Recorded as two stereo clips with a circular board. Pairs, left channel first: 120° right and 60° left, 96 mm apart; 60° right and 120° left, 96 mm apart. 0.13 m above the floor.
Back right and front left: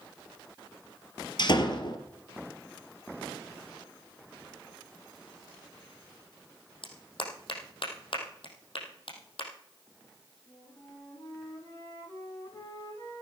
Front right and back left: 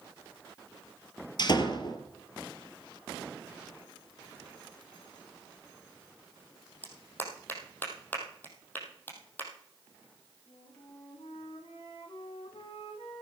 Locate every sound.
1.4 s a door slam: 90° right, 2.0 m
6.8 s a clap: 130° right, 3.5 m
10.5 s a flute: 60° right, 8.5 m